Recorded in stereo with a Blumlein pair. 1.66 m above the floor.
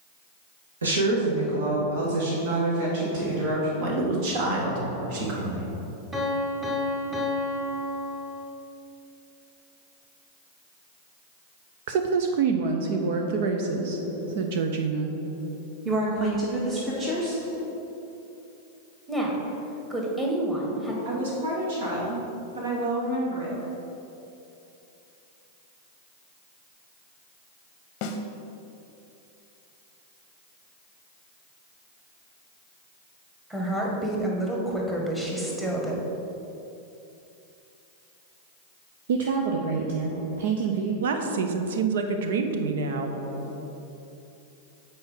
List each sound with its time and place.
0.8 s a woman speaking: 70° right, 1.6 m; by 3.7 s 45° right, 3 m
3.8 s a man speaking: 50° right, 1.8 m
6.1 s a piano: 5° right, 1.5 m
11.9 s a woman speaking: 50° right, 0.6 m
15.8 s a woman speaking: 25° right, 1.7 m
19.1 s a woman speaking: 15° right, 2 m
21.1 s a woman speaking: 65° right, 2.5 m
28.0 s a snare drum: 40° left, 0.8 m
33.5 s a woman speaking: 10° right, 1.8 m
39.1 s a woman speaking: 60° right, 0.7 m
41.0 s a woman speaking: 60° right, 0.7 m